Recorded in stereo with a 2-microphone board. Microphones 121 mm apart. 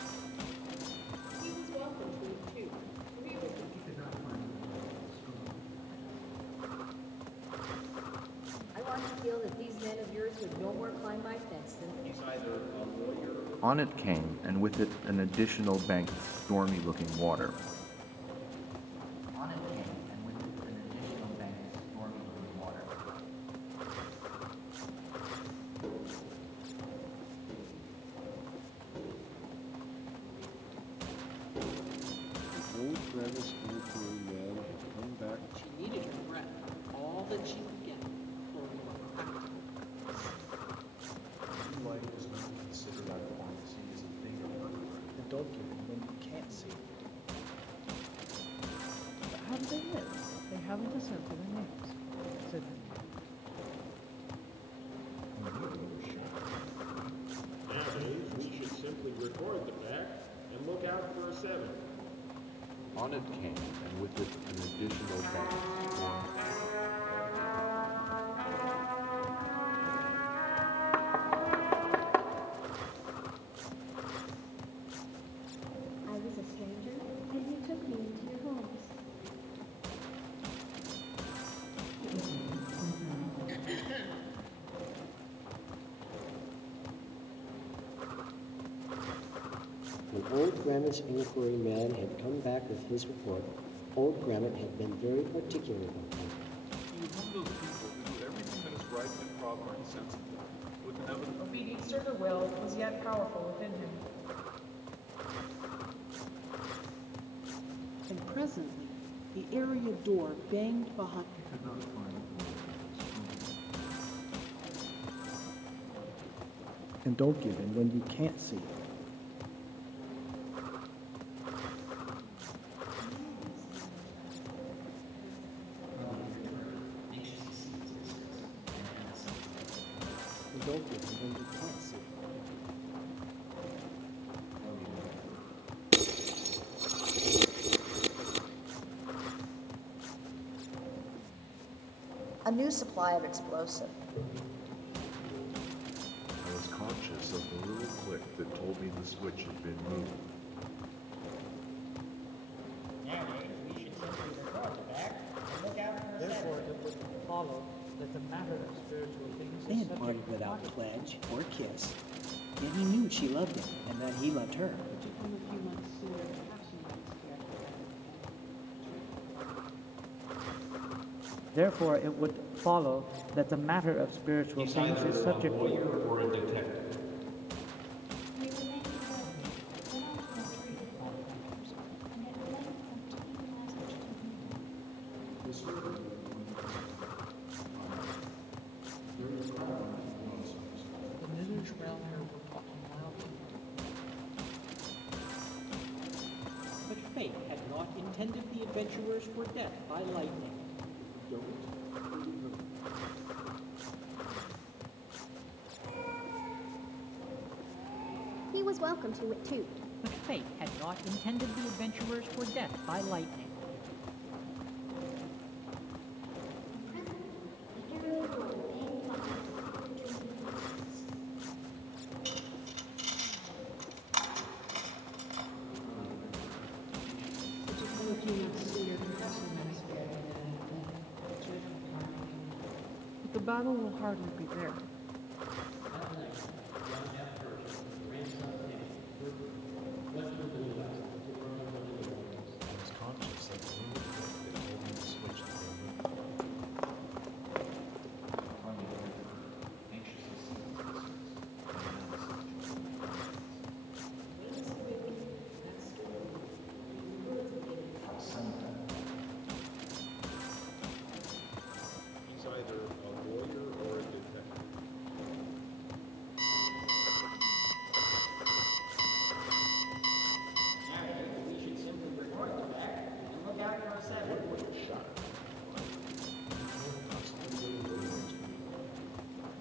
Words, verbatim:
He was welcome to it too. Really. He could not find the strong. I want to feel that these men of yours would no more climb my fence than... He's either a lawyer... On it came, and with it an additional bank of stormy-looking water. On it came, and with it an additional bank of stormy-looking water. The old Travis Hawthorne man had come back. She needed her breath, all that she could get, for a more practical purpose. Light does not consider that pharmacy as a thing of her. The dog giving when you can't see. But how do they live? They haven't a sense of their names, said Henry. You overshot. Nowadays, we should simply record the fact and look out for a seven. On it came, and with it an additional bank of storm. I was a stranger, and you took me into your homes. When old Gramit's inquiry man had come back with his report, old Grammet had been very particular about him. He was one of those people who do everything that is right and proper and sensible, with an evident... Obedience to her will was yet powerful within him. And presently, the area door banged behind him. He could not find the door that was strong. And don't give in when you can't see. And don't give in when you can't see. A new supply of explosive. I was conscious of the little click that told me the switch had been moved. Nowadays, we should simply record the fact and look out for a Therefore, seven. It would follow that the matter of spiritual things they is had parted without pledge or kiss, yet he knew she loved him and that he loved her. But to come a few months sooner, perhaps he might spare her that dreadful parting. Therefore, it would follow that the matter of spiritual He's things is subject to... He's either a lawyer or a detective. We remained together, went on to our trade at five pointers, and at length obtained a passage to England. The servant of the acquaintance of fire. Very proud he was of his wife. The knitters round her were talking loudly. But fate had not intended the adventurers for death by lightning. If we don't, who will know? He was welcome to it too. But fate had not intended the adventurers for death by lightning. And presently, the area door banged behind her quick-retreating footsteps. Would you come a few months sooner, perhaps we might spare her that, that dreadful parting. But the battle will hardly be there. At length, John F. Burchett, the ransom king, went to the Blue House to work on one of the walls. I was conscious of the little click that told me the switch had been moved. Harley Whitford, anxious to see his mistress, and announce the joyful tidings. Venus awakened, that stormy, and the birds began to Facsanta. He's either a lawyer or a detective. Nowadays, we should simply record the fact and look out for a seven. What would have shot him? Why, he can't possibly live away next week.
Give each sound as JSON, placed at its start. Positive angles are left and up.
{"t": 1.4, "sound": "a woman speaking", "side_deg": -70, "distance_m": 3.0}
{"t": 3.7, "sound": "a man speaking", "side_deg": 10, "distance_m": 8.5}
{"t": 8.7, "sound": "a woman speaking", "side_deg": -5, "distance_m": 1.7}
{"t": 12.0, "sound": "a man speaking", "side_deg": 60, "distance_m": 6.0}
{"t": 13.6, "sound": "a man speaking", "side_deg": -20, "distance_m": 0.6}
{"t": 19.4, "sound": "a man speaking", "side_deg": -20, "distance_m": 5.0}
{"t": 25.8, "sound": "tapping", "side_deg": 0, "distance_m": 1.5}
{"t": 32.5, "sound": "a man speaking", "side_deg": 5, "distance_m": 0.5}
{"t": 35.5, "sound": "a woman speaking", "side_deg": 60, "distance_m": 2.0}
{"t": 41.5, "sound": "a man speaking", "side_deg": -30, "distance_m": 3.5}
{"t": 45.2, "sound": "a man speaking", "side_deg": 0, "distance_m": 1.0}
{"t": 49.3, "sound": "a woman speaking", "side_deg": 10, "distance_m": 0.6}
{"t": 55.4, "sound": "a man speaking", "side_deg": -75, "distance_m": 3.5}
{"t": 57.7, "sound": "a man speaking", "side_deg": -65, "distance_m": 2.0}
{"t": 63.0, "sound": "a man speaking", "side_deg": 55, "distance_m": 1.6}
{"t": 65.2, "sound": "a trumpet", "side_deg": 80, "distance_m": 8.5}
{"t": 70.9, "sound": "knocking", "side_deg": 15, "distance_m": 1.3}
{"t": 76.1, "sound": "a woman speaking", "side_deg": 20, "distance_m": 1.6}
{"t": 81.9, "sound": "a woman speaking", "side_deg": -10, "distance_m": 7.0}
{"t": 83.5, "sound": "throat clearing", "side_deg": 5, "distance_m": 3.0}
{"t": 90.1, "sound": "a man speaking", "side_deg": 60, "distance_m": 1.2}
{"t": 96.9, "sound": "a man speaking", "side_deg": -10, "distance_m": 1.9}
{"t": 101.4, "sound": "a woman speaking", "side_deg": 25, "distance_m": 3.5}
{"t": 108.1, "sound": "a woman speaking", "side_deg": -55, "distance_m": 0.8}
{"t": 111.3, "sound": "a man speaking", "side_deg": 25, "distance_m": 4.5}
{"t": 117.0, "sound": "a man speaking", "side_deg": -15, "distance_m": 0.5}
{"t": 123.0, "sound": "a woman speaking", "side_deg": 65, "distance_m": 10.0}
{"t": 125.9, "sound": "a man speaking", "side_deg": -70, "distance_m": 8.0}
{"t": 130.5, "sound": "a man speaking", "side_deg": -25, "distance_m": 0.7}
{"t": 134.6, "sound": "a man speaking", "side_deg": -25, "distance_m": 9.5}
{"t": 135.9, "sound": "breaking glass", "side_deg": -60, "distance_m": 0.6}
{"t": 142.4, "sound": "a woman speaking", "side_deg": -30, "distance_m": 0.9}
{"t": 144.0, "sound": "a toilet flushing", "side_deg": 70, "distance_m": 1.8}
{"t": 146.4, "sound": "a man speaking", "side_deg": -20, "distance_m": 1.5}
{"t": 153.0, "sound": "a man speaking", "side_deg": -80, "distance_m": 3.0}
{"t": 156.2, "sound": "a man speaking", "side_deg": 50, "distance_m": 1.8}
{"t": 159.7, "sound": "a man speaking", "side_deg": -50, "distance_m": 0.9}
{"t": 164.9, "sound": "a woman speaking", "side_deg": 60, "distance_m": 1.5}
{"t": 171.6, "sound": "a man speaking", "side_deg": -20, "distance_m": 0.5}
{"t": 174.6, "sound": "a man speaking", "side_deg": -60, "distance_m": 4.5}
{"t": 178.4, "sound": "a woman speaking", "side_deg": 75, "distance_m": 4.0}
{"t": 185.3, "sound": "a man speaking", "side_deg": -50, "distance_m": 6.5}
{"t": 191.2, "sound": "a woman speaking", "side_deg": 50, "distance_m": 2.5}
{"t": 196.9, "sound": "a man speaking", "side_deg": -60, "distance_m": 1.2}
{"t": 201.0, "sound": "a man speaking", "side_deg": -55, "distance_m": 1.6}
{"t": 205.7, "sound": "a cat meowing", "side_deg": -70, "distance_m": 6.5}
{"t": 208.5, "sound": "a woman speaking", "side_deg": -25, "distance_m": 0.6}
{"t": 210.0, "sound": "a man speaking", "side_deg": -10, "distance_m": 0.6}
{"t": 216.7, "sound": "a woman speaking", "side_deg": 80, "distance_m": 7.0}
{"t": 222.2, "sound": "cutlery clinking", "side_deg": -75, "distance_m": 1.5}
{"t": 225.8, "sound": "a man speaking", "side_deg": 50, "distance_m": 7.5}
{"t": 227.7, "sound": "a woman speaking", "side_deg": 85, "distance_m": 8.5}
{"t": 233.2, "sound": "a woman speaking", "side_deg": -15, "distance_m": 0.6}
{"t": 235.9, "sound": "a man speaking", "side_deg": 40, "distance_m": 9.0}
{"t": 242.7, "sound": "a man speaking", "side_deg": -55, "distance_m": 1.8}
{"t": 246.0, "sound": "running footsteps", "side_deg": 35, "distance_m": 1.5}
{"t": 248.6, "sound": "a man speaking", "side_deg": -10, "distance_m": 4.0}
{"t": 254.2, "sound": "a woman speaking", "side_deg": -55, "distance_m": 7.0}
{"t": 257.9, "sound": "a man speaking", "side_deg": 35, "distance_m": 5.0}
{"t": 262.3, "sound": "a man speaking", "side_deg": 50, "distance_m": 2.5}
{"t": 266.4, "sound": "an alarm clock", "side_deg": 45, "distance_m": 1.1}
{"t": 270.9, "sound": "a man speaking", "side_deg": -35, "distance_m": 5.5}
{"t": 274.1, "sound": "a man speaking", "side_deg": -55, "distance_m": 2.5}